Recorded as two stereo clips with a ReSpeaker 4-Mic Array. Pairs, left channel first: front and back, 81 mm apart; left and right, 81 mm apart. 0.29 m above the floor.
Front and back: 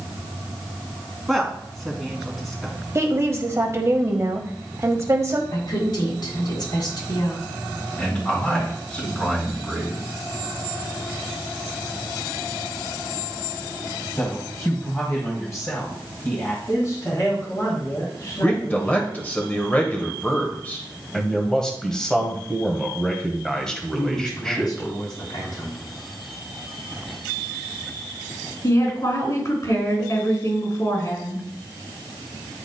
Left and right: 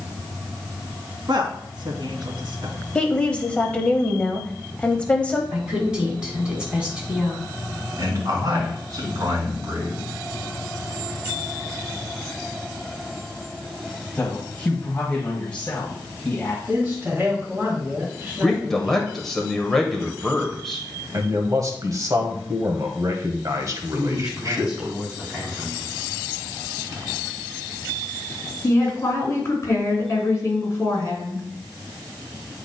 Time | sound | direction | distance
1.3 | a woman speaking | 90° right | 2 m
3.0 | a woman speaking | 155° left | 1.2 m
5.5 | a woman speaking | 15° right | 3 m
8.0 | a man speaking | 75° right | 2.5 m
14.2 | a woman speaking | 25° left | 1.3 m
16.7 | a man speaking | 30° right | 2 m
18.4 | a man speaking | 15° left | 0.9 m
21.1 | a man speaking | 80° right | 1.2 m
23.9 | a man speaking | 10° right | 2.5 m
28.6 | a woman speaking | 40° left | 3 m